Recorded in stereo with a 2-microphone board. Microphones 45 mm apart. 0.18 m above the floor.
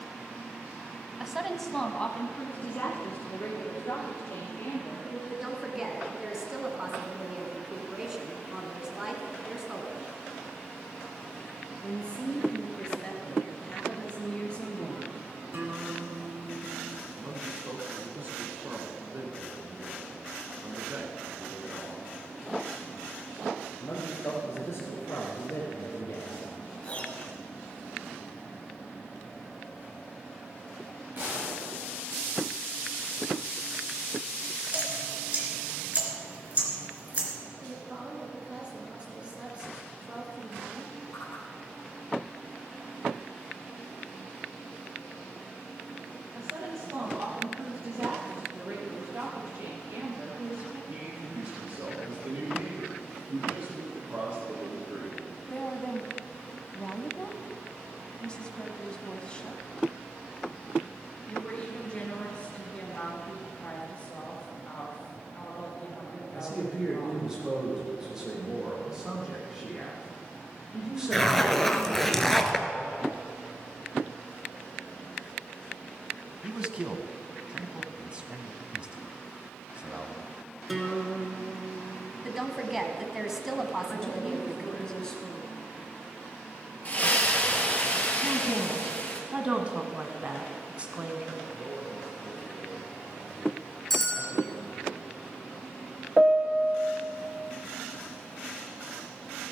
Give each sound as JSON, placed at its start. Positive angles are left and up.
{"t": 1.2, "sound": "a woman speaking", "side_deg": -15, "distance_m": 1.0}
{"t": 5.3, "sound": "a woman speaking", "side_deg": -10, "distance_m": 2.5}
{"t": 11.8, "sound": "a woman speaking", "side_deg": 20, "distance_m": 3.0}
{"t": 15.5, "sound": "a guitar", "side_deg": -45, "distance_m": 2.5}
{"t": 17.1, "sound": "a man speaking", "side_deg": -45, "distance_m": 2.5}
{"t": 23.8, "sound": "a man speaking", "side_deg": 65, "distance_m": 3.0}
{"t": 26.8, "sound": "a piano", "side_deg": 30, "distance_m": 1.5}
{"t": 31.2, "sound": "a gunshot", "side_deg": -55, "distance_m": 6.0}
{"t": 34.7, "sound": "dripping", "side_deg": -40, "distance_m": 2.5}
{"t": 37.6, "sound": "a woman speaking", "side_deg": -25, "distance_m": 3.5}
{"t": 41.1, "sound": "a whoosh", "side_deg": 55, "distance_m": 4.0}
{"t": 46.4, "sound": "a woman speaking", "side_deg": -70, "distance_m": 5.5}
{"t": 50.9, "sound": "a man speaking", "side_deg": -60, "distance_m": 4.5}
{"t": 55.5, "sound": "a woman speaking", "side_deg": 20, "distance_m": 1.2}
{"t": 61.3, "sound": "a woman speaking", "side_deg": 25, "distance_m": 3.5}
{"t": 66.3, "sound": "a man speaking", "side_deg": -15, "distance_m": 6.0}
{"t": 71.1, "sound": "a zipper", "side_deg": 10, "distance_m": 1.1}
{"t": 76.4, "sound": "a man speaking", "side_deg": -25, "distance_m": 1.0}
{"t": 80.7, "sound": "a guitar", "side_deg": -5, "distance_m": 1.8}
{"t": 82.2, "sound": "a woman speaking", "side_deg": -10, "distance_m": 1.3}
{"t": 83.9, "sound": "a woman speaking", "side_deg": 15, "distance_m": 2.5}
{"t": 86.8, "sound": "a splash", "side_deg": 35, "distance_m": 2.5}
{"t": 88.2, "sound": "a woman speaking", "side_deg": -25, "distance_m": 1.4}
{"t": 91.5, "sound": "a man speaking", "side_deg": -75, "distance_m": 5.0}
{"t": 93.9, "sound": "a bell", "side_deg": 10, "distance_m": 2.5}
{"t": 96.2, "sound": "a piano", "side_deg": -20, "distance_m": 1.0}